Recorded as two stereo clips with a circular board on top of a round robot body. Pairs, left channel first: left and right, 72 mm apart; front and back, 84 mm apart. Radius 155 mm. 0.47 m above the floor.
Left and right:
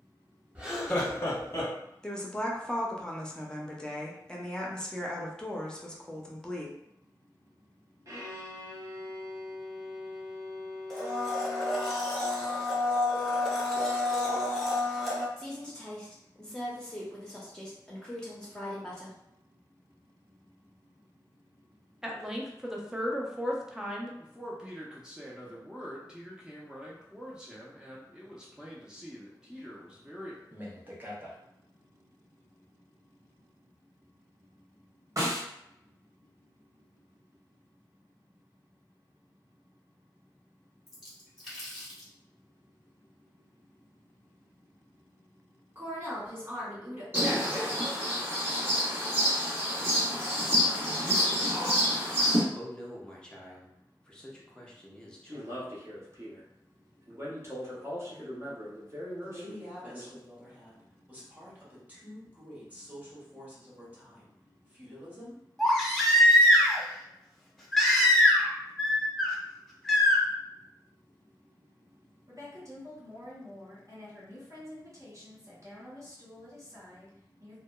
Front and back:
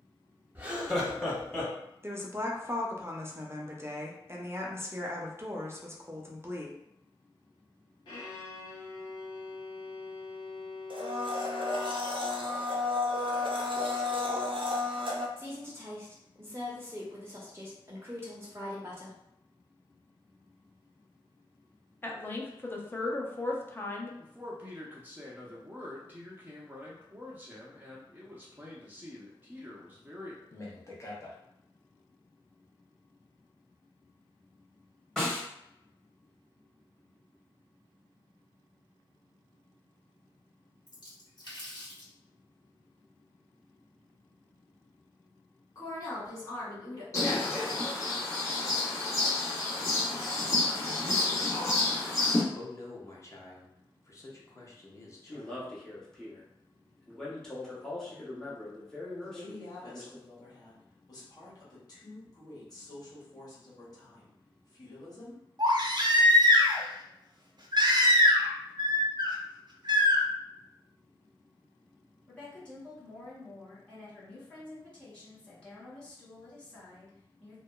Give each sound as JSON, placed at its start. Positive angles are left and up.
{"t": 0.6, "sound": "laughter", "azimuth_deg": -140, "distance_m": 1.0}
{"t": 2.0, "sound": "a woman speaking", "azimuth_deg": 160, "distance_m": 0.7}
{"t": 8.1, "sound": "a violin", "azimuth_deg": -40, "distance_m": 0.7}
{"t": 10.9, "sound": "a blender", "azimuth_deg": 175, "distance_m": 0.6}
{"t": 15.4, "sound": "a woman speaking", "azimuth_deg": 160, "distance_m": 0.8}
{"t": 22.0, "sound": "a woman speaking", "azimuth_deg": -15, "distance_m": 0.7}
{"t": 24.2, "sound": "a man speaking", "azimuth_deg": -155, "distance_m": 0.7}
{"t": 30.5, "sound": "a man speaking", "azimuth_deg": -40, "distance_m": 0.9}
{"t": 35.2, "sound": "a snare drum", "azimuth_deg": -85, "distance_m": 1.6}
{"t": 40.9, "sound": "a splash", "azimuth_deg": -5, "distance_m": 1.4}
{"t": 45.8, "sound": "a woman speaking", "azimuth_deg": -30, "distance_m": 1.8}
{"t": 47.1, "sound": "a bird", "azimuth_deg": -35, "distance_m": 1.7}
{"t": 52.5, "sound": "a man speaking", "azimuth_deg": 15, "distance_m": 0.9}
{"t": 55.3, "sound": "a man speaking", "azimuth_deg": -80, "distance_m": 1.3}
{"t": 59.2, "sound": "a woman speaking", "azimuth_deg": -25, "distance_m": 1.5}
{"t": 65.6, "sound": "a baby crying", "azimuth_deg": 175, "distance_m": 0.7}
{"t": 72.3, "sound": "a woman speaking", "azimuth_deg": -75, "distance_m": 1.7}